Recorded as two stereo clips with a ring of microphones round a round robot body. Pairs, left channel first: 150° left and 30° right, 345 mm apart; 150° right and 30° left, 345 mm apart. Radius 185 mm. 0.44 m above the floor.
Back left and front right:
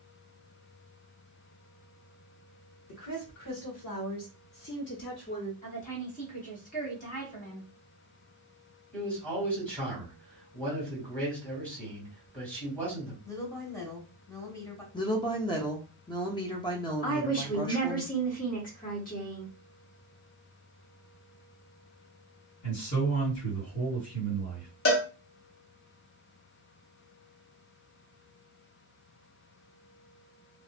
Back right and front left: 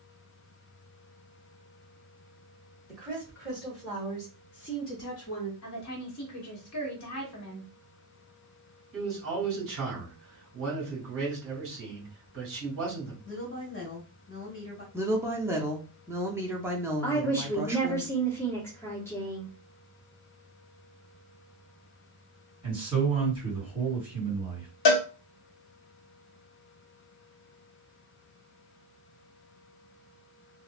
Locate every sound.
2.9 s a woman speaking: 110° left, 1.8 m; by 5.5 s 150° right, 1.2 m
5.6 s a woman speaking: 150° right, 1.3 m
8.9 s a man speaking: 65° left, 1.8 m
13.2 s a woman speaking: 135° right, 1.2 m
14.9 s a woman speaking: 100° left, 0.7 m
17.0 s a woman speaking: 140° left, 1.3 m
22.6 s a man speaking: 105° left, 2 m
24.9 s a cowbell: 165° right, 0.6 m